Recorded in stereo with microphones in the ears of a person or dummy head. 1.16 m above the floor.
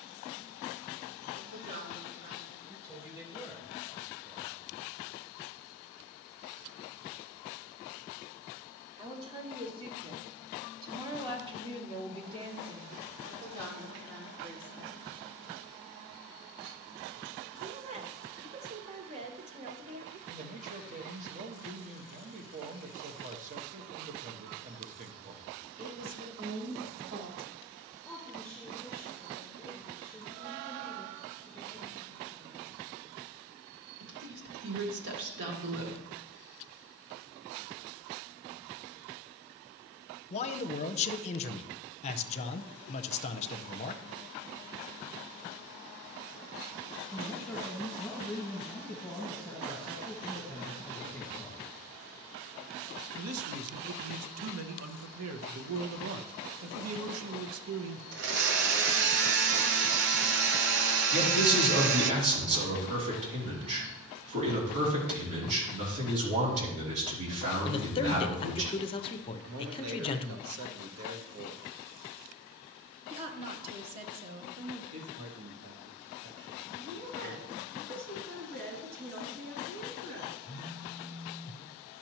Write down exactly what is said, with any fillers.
So you didn't do it. I will tell you a secret. Tomorrow afternoon there will be dancing. Put down the plant bracelet. In the nature of things, one evening can be formed of so far separate, independent, and distinct parts. It was her own fault. Often she wished for it, she was unable to get weird steps down below. Why in the world should it injure me? Asked John, much astonished at the remark. For this reason, it leaves too many unprepared for the world of art and for the emotional experience. Yet this is of the essence of a perfect image. For in a perfect image, nothing is wanting that is to be found in, in the third that day which... After Kuta's report, a country gentleman suddenly bears forth. He ought not to have said so. His argument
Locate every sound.
1.3 s a woman speaking: 60° right (ahead or behind), 4.5 m
2.7 s a man speaking: 20° right (ahead or behind), 3.5 m
9.0 s a woman speaking: 25° right (ahead or behind), 1.9 m
13.2 s a woman speaking: 70° right (ahead or behind), 4.5 m
17.5 s a woman speaking: 35° right (ahead or behind), 1.0 m
20.3 s a man speaking: 45° right (ahead or behind), 1.0 m
25.8 s a woman speaking: 50° right (ahead or behind), 1.4 m
28.1 s a woman speaking: 5° left (ahead or behind), 2.5 m
34.0 s a woman speaking: 70° right (ahead or behind), 1.9 m
40.3 s a man speaking: 35° left (ahead or behind), 0.7 m
47.1 s a man speaking: 5° left (ahead or behind), 1.8 m
53.2 s a man speaking: 80° right, 0.7 m
58.1 s a blender: 60° right (ahead or behind), 0.8 m
61.1 s a man speaking: 80° right, 3 m
67.7 s a man speaking: 30° left (ahead or behind), 0.6 m
69.4 s a man speaking: 80° right, 1.3 m
73.1 s a woman speaking: 30° right (ahead or behind), 1.1 m
74.6 s a man speaking: 75° right (ahead or behind), 1.3 m
76.8 s a woman speaking: 65° right (ahead or behind), 3 m
80.5 s a phone buzzing: centre (ahead or behind), 1.0 m